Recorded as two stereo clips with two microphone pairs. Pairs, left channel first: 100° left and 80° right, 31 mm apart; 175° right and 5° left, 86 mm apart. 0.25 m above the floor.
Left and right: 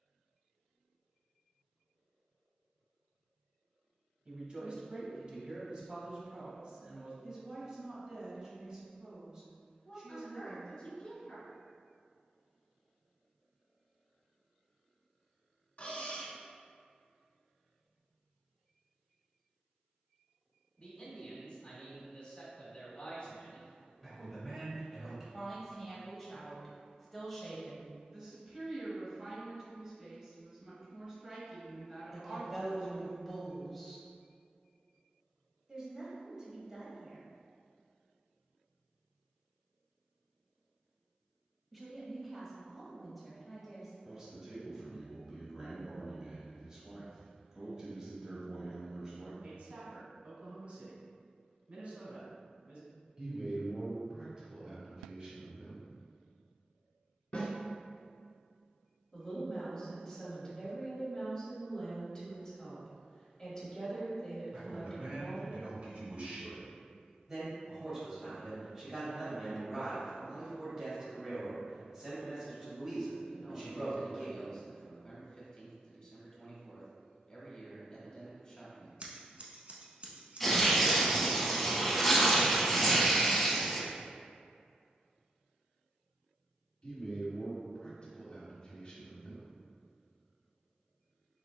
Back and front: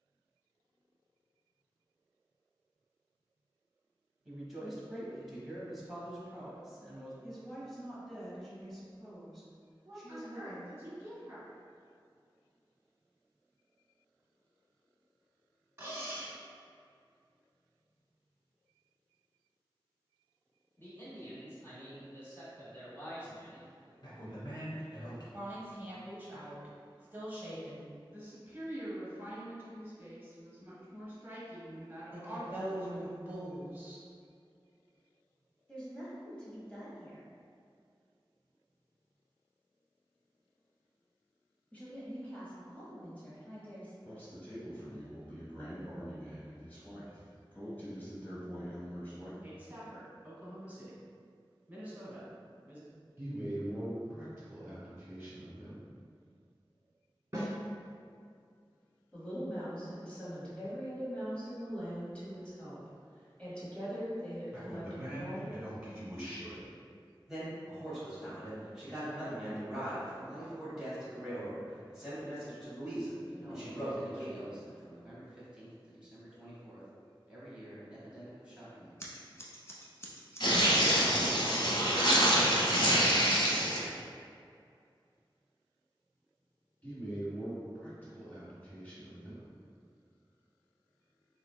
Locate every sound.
4.2 s a man speaking: 85° right, 1.2 m
7.2 s a woman speaking: 95° right, 1.2 m
9.8 s a woman speaking: 55° left, 1.5 m
15.8 s cutlery clinking: 70° left, 1.5 m
20.8 s a man speaking: 135° left, 1.9 m
24.0 s a man speaking: 160° right, 1.4 m
25.3 s a woman speaking: 15° left, 1.1 m
28.1 s a woman speaking: 35° right, 1.4 m
32.1 s a woman speaking: 15° left, 1.0 m
35.7 s a woman speaking: 110° right, 1.3 m
41.7 s a woman speaking: 165° right, 1.1 m
44.0 s a man speaking: 125° right, 1.4 m
49.4 s a woman speaking: 65° right, 1.5 m
53.2 s a man speaking: 55° right, 1.7 m
57.3 s a snare drum: 60° left, 1.4 m
59.1 s a woman speaking: 130° left, 1.4 m
64.5 s a man speaking: 70° right, 1.9 m
67.3 s a man speaking: 70° right, 1.6 m
73.3 s a man speaking: 80° left, 1.1 m
79.0 s scissors: 115° right, 0.7 m
80.4 s tearing paper: 170° right, 0.8 m
86.8 s a man speaking: 130° left, 1.6 m